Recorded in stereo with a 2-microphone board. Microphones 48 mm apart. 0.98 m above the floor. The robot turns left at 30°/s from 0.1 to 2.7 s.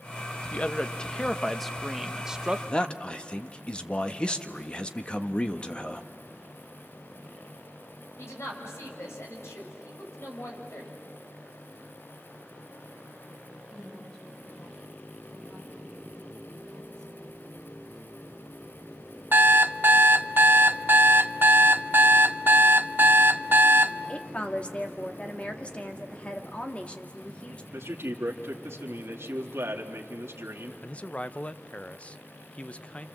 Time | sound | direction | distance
0.5 | a man speaking | 40° left | 0.9 m
2.7 | a man speaking | 25° left (ahead or behind) | 1.1 m
8.2 | a woman speaking | 80° left | 5.5 m
13.7 | a woman speaking | 25° left (ahead or behind) | 6 m
19.3 | an alarm clock | 50° right (ahead or behind) | 0.7 m
24.1 | a woman speaking | 25° left (ahead or behind) | 1.8 m
27.7 | a man speaking | 80° right | 1.6 m
30.8 | a man speaking | 30° left (ahead or behind) | 0.6 m